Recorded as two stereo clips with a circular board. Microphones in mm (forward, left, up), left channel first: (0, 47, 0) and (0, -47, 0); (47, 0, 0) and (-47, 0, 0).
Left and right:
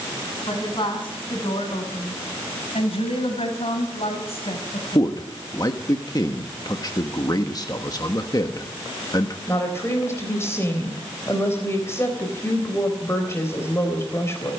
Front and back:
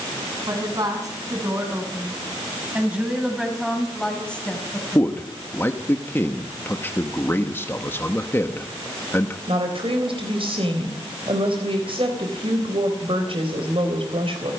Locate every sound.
0.5 s a woman speaking: 130° left, 6 m; by 5.1 s 70° left, 5 m
5.0 s a man speaking: 60° left, 1.3 m
9.5 s a woman speaking: 155° left, 3.5 m